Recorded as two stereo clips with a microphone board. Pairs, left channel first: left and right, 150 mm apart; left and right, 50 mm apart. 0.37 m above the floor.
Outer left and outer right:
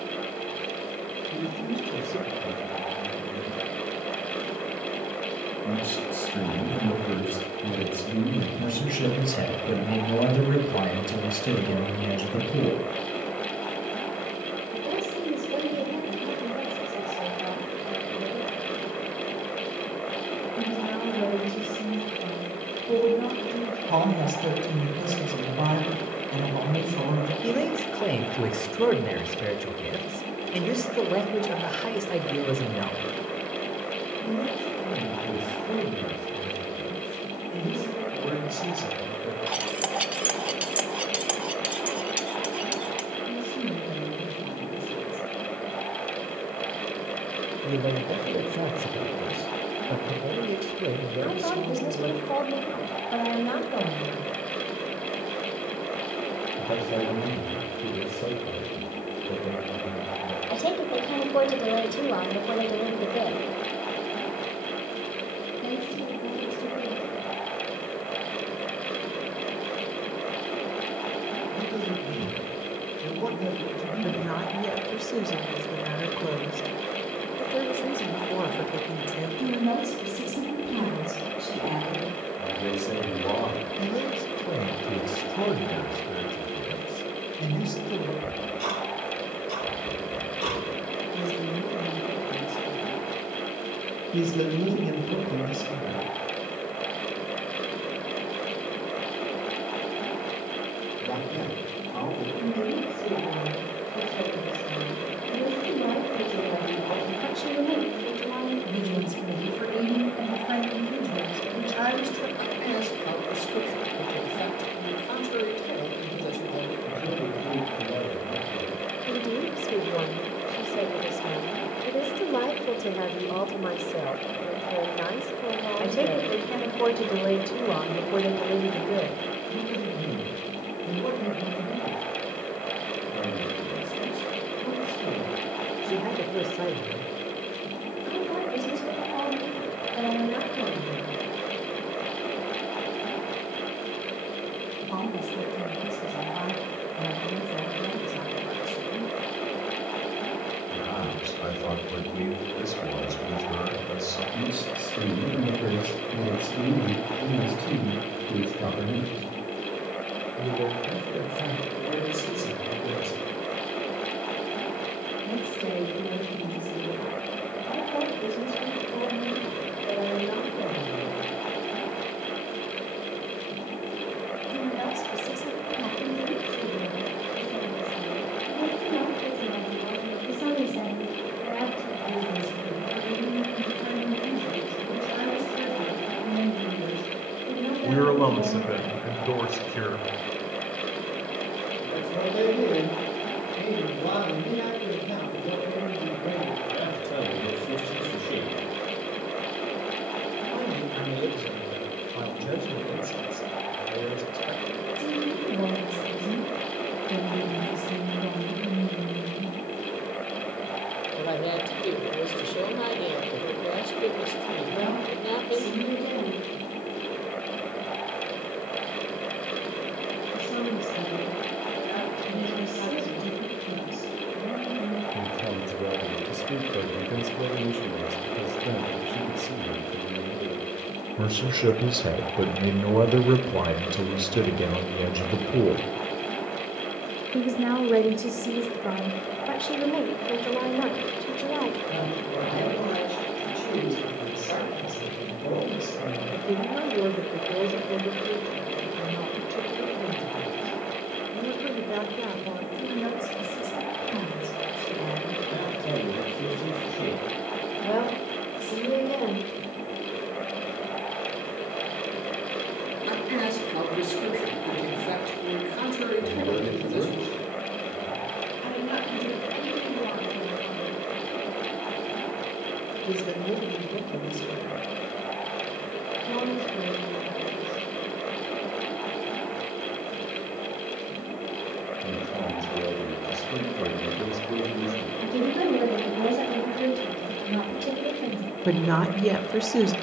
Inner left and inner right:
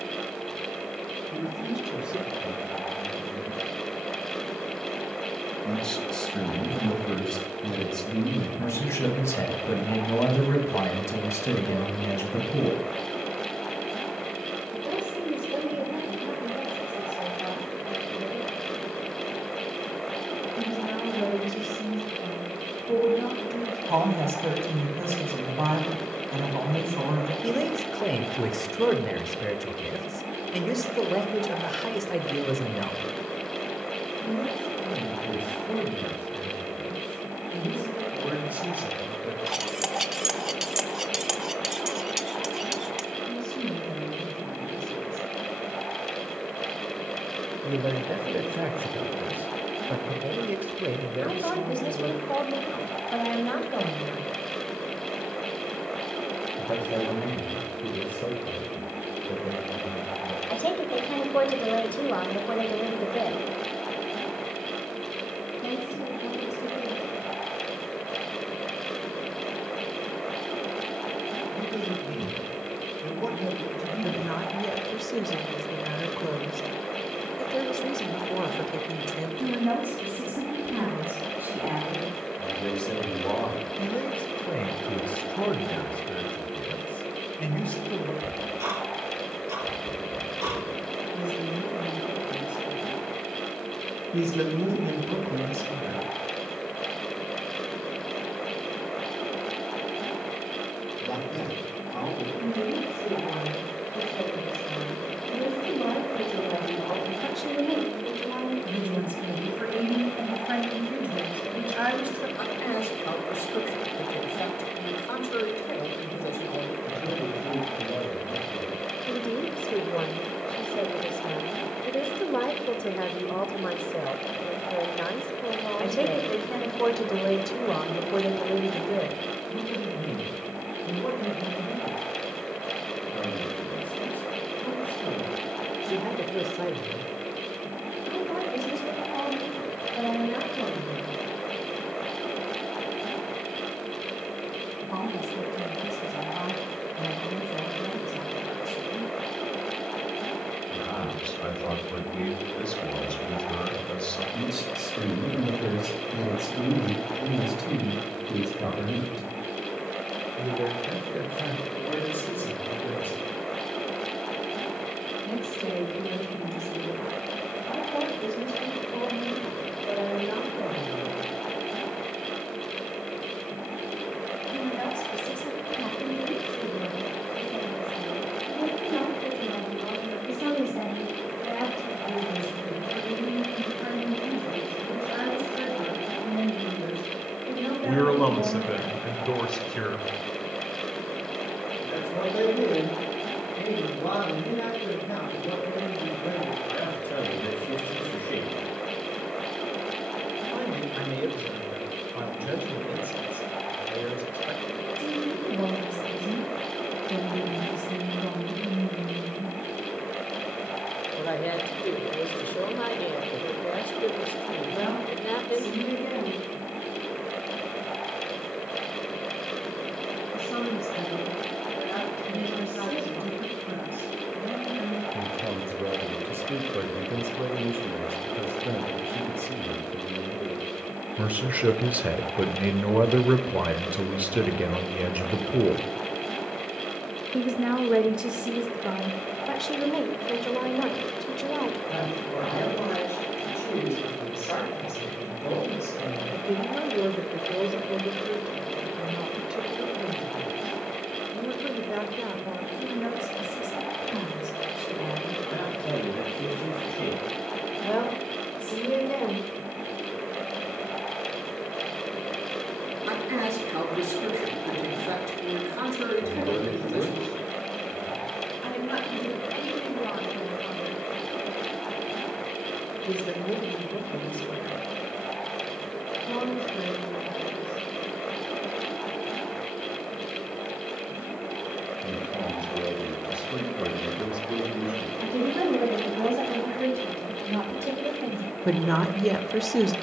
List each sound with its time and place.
1.3 s a man speaking: 15° left (ahead or behind), 1.4 m; by 3.6 s 45° right (ahead or behind), 3.5 m
5.7 s a man speaking: 15° left (ahead or behind), 3.5 m
8.6 s a man speaking: 70° left (ahead or behind), 2 m
14.7 s a woman speaking: 30° right (ahead or behind), 7 m
20.6 s a woman speaking: 5° left (ahead or behind), 2.5 m
23.9 s a woman speaking: 60° right (ahead or behind), 2.5 m
27.4 s a man speaking: 5° left (ahead or behind), 1.0 m
34.2 s a man speaking: 50° left (ahead or behind), 3 m
38.1 s a man speaking: 35° right (ahead or behind), 3 m
39.5 s cutlery clinking: 10° right (ahead or behind), 0.6 m
43.3 s a woman speaking: 15° left (ahead or behind), 2.5 m
47.6 s a man speaking: 40° right (ahead or behind), 1.0 m
51.2 s a woman speaking: 25° left (ahead or behind), 2 m
56.6 s a man speaking: 45° left (ahead or behind), 1.8 m
60.5 s a woman speaking: 30° left (ahead or behind), 1.4 m
65.6 s a woman speaking: 80° left, 4 m
71.5 s a man speaking: 5° right (ahead or behind), 2.5 m
74.0 s a woman speaking: 5° left (ahead or behind), 1.0 m
77.4 s a woman speaking: 15° left (ahead or behind), 1.0 m
79.4 s a woman speaking: 40° right (ahead or behind), 6 m
82.4 s a man speaking: 20° left (ahead or behind), 3 m
83.8 s a man speaking: 30° left (ahead or behind), 1.4 m
88.2 s ticking: 70° right (ahead or behind), 4.5 m
91.1 s a woman speaking: 25° right (ahead or behind), 3.5 m
94.1 s a woman speaking: 65° right (ahead or behind), 2 m
101.0 s a man speaking: 10° left (ahead or behind), 3 m
102.4 s a woman speaking: 70° left (ahead or behind), 4.5 m
107.2 s a woman speaking: centre (ahead or behind), 1.2 m
108.7 s a woman speaking: 30° right (ahead or behind), 1.8 m
112.4 s a man speaking: 55° left (ahead or behind), 1.7 m
116.8 s a man speaking: 15° left (ahead or behind), 5 m
119.1 s a woman speaking: 20° left (ahead or behind), 1.1 m
125.8 s a woman speaking: 10° left (ahead or behind), 1.3 m
129.5 s a man speaking: 35° left (ahead or behind), 7.5 m
135.8 s a man speaking: 5° left (ahead or behind), 1.0 m
138.1 s a woman speaking: centre (ahead or behind), 7 m
144.9 s a woman speaking: centre (ahead or behind), 3 m
150.7 s a man speaking: 25° left (ahead or behind), 2.5 m
154.3 s a man speaking: 10° right (ahead or behind), 5.5 m
160.4 s a man speaking: 40° right (ahead or behind), 1.6 m
161.8 s a man speaking: 45° left (ahead or behind), 5.5 m
165.2 s a woman speaking: 10° left (ahead or behind), 6 m
167.7 s a woman speaking: 15° left (ahead or behind), 7 m
174.5 s a woman speaking: 20° left (ahead or behind), 3 m
176.0 s a woman speaking: 45° left (ahead or behind), 6 m
180.3 s a woman speaking: 10° left (ahead or behind), 7 m
182.0 s a woman speaking: 60° right (ahead or behind), 5.5 m
187.8 s a man speaking: 15° left (ahead or behind), 1.2 m
191.8 s a man speaking: 65° left (ahead or behind), 4.5 m
196.7 s a man speaking: 40° left (ahead or behind), 4.5 m
200.5 s a man speaking: 35° right (ahead or behind), 1.4 m
204.8 s a woman speaking: 35° right (ahead or behind), 3.5 m
211.2 s a woman speaking: 35° left (ahead or behind), 0.9 m
214.7 s a woman speaking: 40° left (ahead or behind), 5 m
220.3 s a woman speaking: 70° left (ahead or behind), 4 m
222.3 s a woman speaking: 45° right (ahead or behind), 4.5 m
225.1 s a man speaking: 50° right (ahead or behind), 1.3 m
231.2 s a man speaking: 30° right (ahead or behind), 0.9 m
237.3 s a woman speaking: 20° right (ahead or behind), 0.8 m
239.5 s a woman speaking: 10° left (ahead or behind), 0.9 m
241.9 s a woman speaking: 65° left (ahead or behind), 7 m
246.3 s a woman speaking: 20° right (ahead or behind), 1.0 m
252.7 s a woman speaking: 15° right (ahead or behind), 6.5 m
255.4 s a man speaking: 50° left (ahead or behind), 3 m
257.8 s a woman speaking: 30° left (ahead or behind), 1.5 m
263.1 s a man speaking: 75° right (ahead or behind), 4.5 m
266.2 s a man speaking: 20° left (ahead or behind), 1.6 m
268.6 s a woman speaking: 45° left (ahead or behind), 2.5 m
273.1 s a woman speaking: 30° left (ahead or behind), 1.7 m
276.2 s a woman speaking: 25° left (ahead or behind), 6.5 m
282.0 s a man speaking: 25° right (ahead or behind), 1.8 m
285.2 s a woman speaking: 65° right (ahead or behind), 3 m
288.6 s a woman speaking: centre (ahead or behind), 0.8 m